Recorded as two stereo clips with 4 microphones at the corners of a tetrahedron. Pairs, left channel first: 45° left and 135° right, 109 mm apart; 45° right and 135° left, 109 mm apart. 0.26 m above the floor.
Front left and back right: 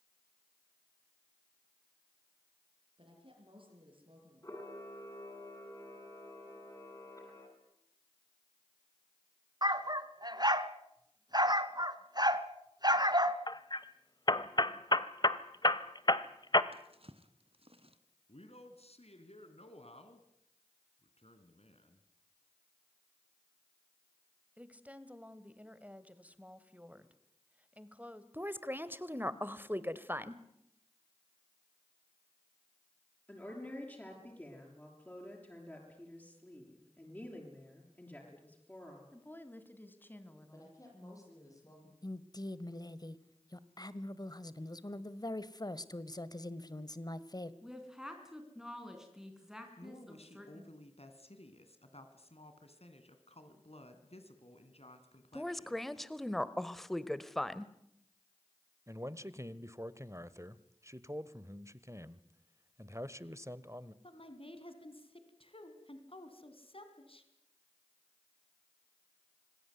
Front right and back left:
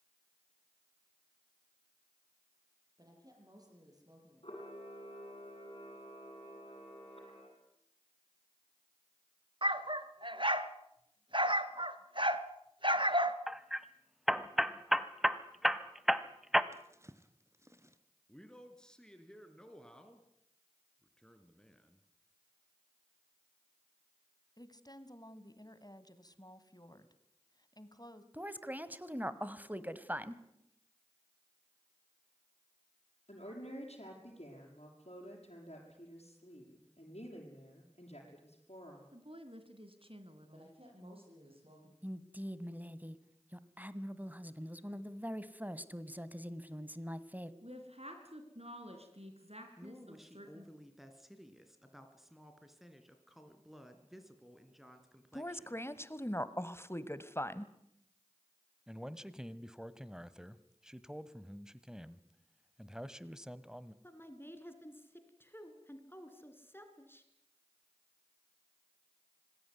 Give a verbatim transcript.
But I kept mostly of the smoking out. We don't see it here nohow, returned the man. It extends along the inner edge of a small fjord, enclosed. Dora's grandchildren are awfully good fun. An ordinary chat began while Clodagh turned up Peter's sleeve and, kneeling there, injected his forearm. The boy lifted his chin a little. But I kept mostly of the smoking. Indeed, milady, your admirable husband was one of the very first to exert his influence in my favor. We have had to acknowledge the exactness Nor was of certain... overly fastidious about the small percentage of colored blood visible in John's complexion. Dora's grandchildren are awfully good fun. And when she came before King Arthur, she told from whom she came, and how she was sent on... But my maid has been sick too, and oh, so selfish.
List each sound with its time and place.
3.0 s a woman speaking: 170° right, 7.5 m
4.4 s a camera shutter: 15° right, 9 m
9.6 s a dog barking: 175° left, 1.1 m
13.5 s hammering: 50° left, 1.0 m
16.7 s a drawer: 160° right, 1.7 m
18.3 s a man speaking: 35° left, 2.5 m
24.6 s a woman speaking: 65° right, 1.8 m
28.3 s a woman speaking: 175° right, 1.2 m
33.3 s a woman speaking: 30° right, 6.5 m
39.1 s a woman speaking: 115° left, 2.5 m
40.5 s a woman speaking: 105° left, 10 m
42.0 s a woman speaking: 65° left, 1.2 m
47.6 s a woman speaking: 140° left, 3.5 m
49.8 s a woman speaking: 45° left, 3 m
55.3 s a woman speaking: 40° right, 1.1 m
58.9 s a man speaking: 145° right, 1.1 m
64.0 s a woman speaking: 20° left, 3 m